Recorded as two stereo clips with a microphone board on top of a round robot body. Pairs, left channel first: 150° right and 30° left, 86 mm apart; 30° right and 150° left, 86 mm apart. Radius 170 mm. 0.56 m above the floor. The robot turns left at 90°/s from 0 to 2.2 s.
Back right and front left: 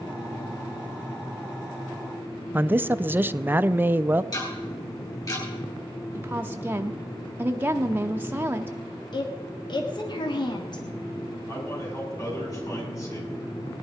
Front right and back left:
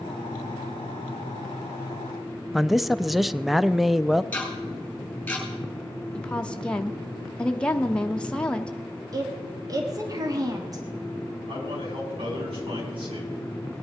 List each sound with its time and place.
2.5 s a man speaking: 60° left, 0.6 m
4.3 s ticking: 105° right, 5 m
6.2 s a woman speaking: 30° left, 0.9 m
9.1 s a woman speaking: 170° right, 1.6 m
11.5 s a man speaking: 155° left, 7 m